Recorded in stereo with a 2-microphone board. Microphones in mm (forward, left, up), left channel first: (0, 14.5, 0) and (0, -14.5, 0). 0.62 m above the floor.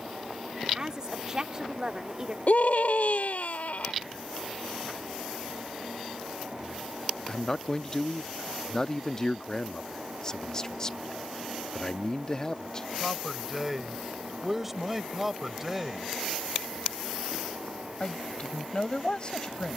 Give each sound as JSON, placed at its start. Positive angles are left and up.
{"t": 0.8, "sound": "a woman speaking", "side_deg": -20}
{"t": 2.5, "sound": "a scream", "side_deg": 65}
{"t": 7.3, "sound": "a man speaking", "side_deg": 25}
{"t": 13.0, "sound": "a man speaking", "side_deg": -5}
{"t": 18.0, "sound": "a woman speaking", "side_deg": 30}